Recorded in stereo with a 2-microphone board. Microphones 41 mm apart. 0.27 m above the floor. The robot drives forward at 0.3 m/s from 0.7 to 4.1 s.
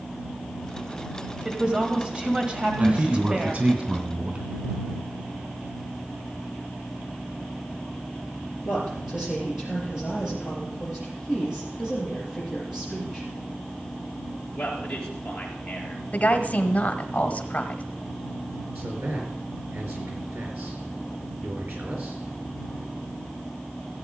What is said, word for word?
It was almost too much happiness to bear. I think you were fatigued, my lord. But to say he turned his eyes upon the cloister keys is a mere figure of speech. Well, it is fine hair. The guide seemed not at all surprised. So then, as you confess, you're jealous?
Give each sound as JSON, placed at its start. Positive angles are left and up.
{"t": 1.4, "sound": "a woman speaking", "side_deg": -25, "distance_m": 1.5}
{"t": 2.8, "sound": "a man speaking", "side_deg": -40, "distance_m": 3.0}
{"t": 8.6, "sound": "a woman speaking", "side_deg": -15, "distance_m": 5.0}
{"t": 14.6, "sound": "a man speaking", "side_deg": 20, "distance_m": 4.0}
{"t": 16.1, "sound": "a woman speaking", "side_deg": 35, "distance_m": 1.3}
{"t": 18.8, "sound": "a man speaking", "side_deg": -70, "distance_m": 4.0}